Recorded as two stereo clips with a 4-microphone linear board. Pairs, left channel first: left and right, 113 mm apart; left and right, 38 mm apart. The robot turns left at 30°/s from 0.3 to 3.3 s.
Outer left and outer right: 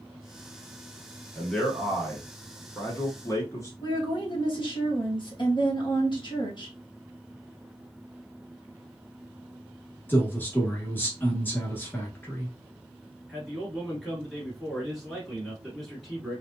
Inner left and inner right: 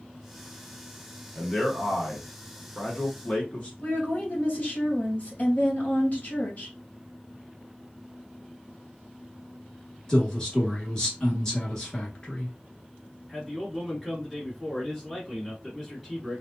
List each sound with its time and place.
1.4 s a man speaking: 175° left, 1.3 m; by 3.7 s 115° left, 1.3 m
3.8 s a woman speaking: 45° left (ahead or behind), 1.9 m
10.1 s a man speaking: 15° left (ahead or behind), 1.5 m
13.3 s a man speaking: centre (ahead or behind), 1.3 m